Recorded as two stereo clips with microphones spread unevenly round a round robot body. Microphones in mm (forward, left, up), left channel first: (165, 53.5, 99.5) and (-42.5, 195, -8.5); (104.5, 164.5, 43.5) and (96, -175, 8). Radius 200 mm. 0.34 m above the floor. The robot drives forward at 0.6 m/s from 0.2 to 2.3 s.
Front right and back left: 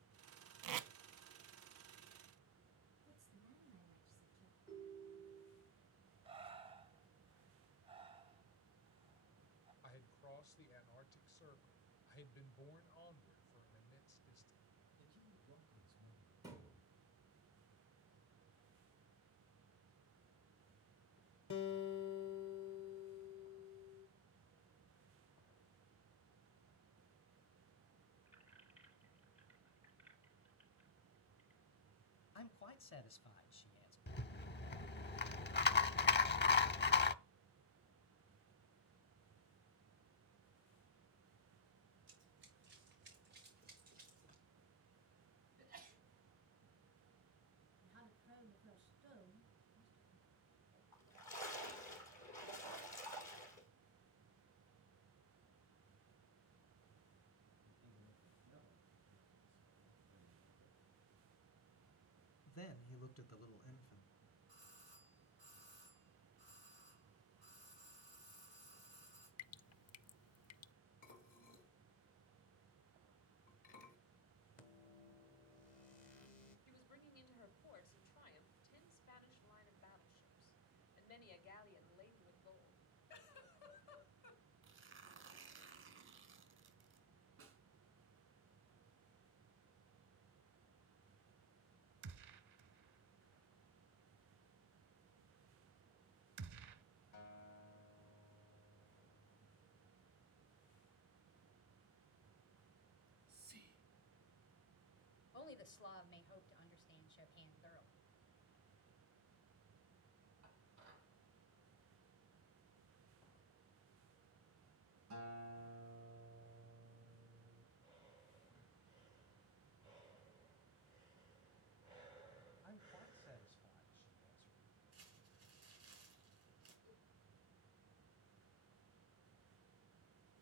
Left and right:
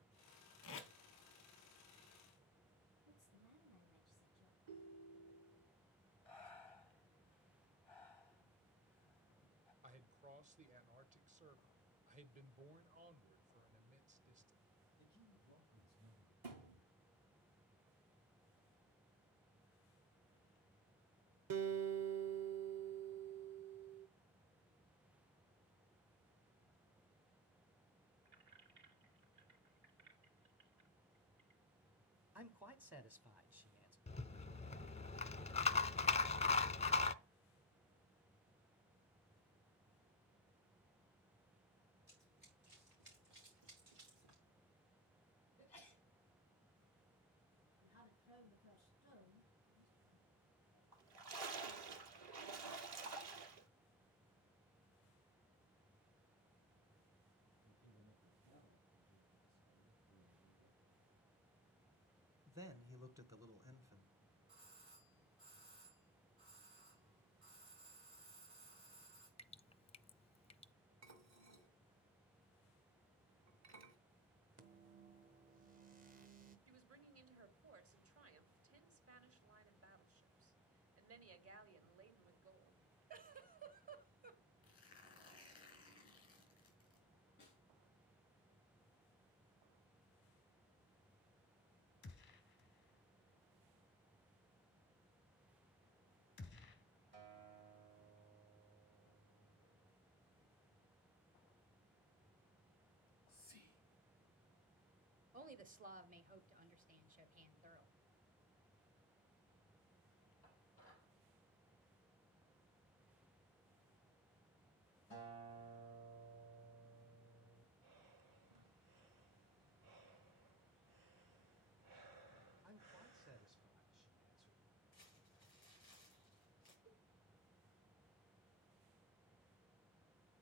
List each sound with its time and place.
0.6 s tape being pulled: 145° left, 0.5 m; by 0.9 s 155° left, 0.7 m
3.0 s a woman speaking: straight behind, 5 m
4.7 s a ringtone: 125° right, 3 m
6.2 s breathing: straight behind, 0.9 m
9.8 s a man speaking: 85° right, 0.9 m
15.0 s a man speaking: 155° left, 7 m
16.4 s a thud: 120° right, 3 m
21.5 s a guitar: 40° right, 0.8 m
28.2 s keys jangling: 115° right, 3.5 m
32.4 s a man speaking: 30° right, 0.8 m
34.1 s a rattle: 25° left, 0.7 m
42.1 s running footsteps: 160° right, 5 m; by 44.4 s 140° right, 3 m
45.6 s a sneeze: 175° left, 2.5 m
47.8 s a woman speaking: 170° right, 5 m
50.9 s a splash: 85° right, 2.5 m
57.6 s a man speaking: 165° left, 4 m
62.5 s a man speaking: 30° right, 1.5 m
64.5 s a doorbell: 150° right, 5 m
69.4 s dripping: 10° left, 0.6 m
71.0 s dishes clattering: 60° right, 1.6 m
74.6 s a microwave: 110° right, 0.8 m
76.7 s a woman speaking: 55° right, 1.9 m
83.1 s a giggle: 40° right, 1.6 m
84.6 s tearing paper: 160° left, 1.8 m
87.4 s a snare drum: 165° left, 2.5 m
92.0 s a gunshot: 155° left, 0.7 m
97.1 s a guitar: 55° right, 1.9 m
102.9 s whispering: 170° right, 2.5 m
105.3 s a woman speaking: 85° right, 1.2 m
110.4 s dishes clattering: 175° left, 7 m
115.1 s a guitar: 175° left, 7 m
117.8 s breathing: 130° right, 1.5 m
122.6 s a man speaking: 165° right, 1.2 m
124.9 s crumpling: 170° left, 7 m
126.8 s a cowbell: 175° left, 7 m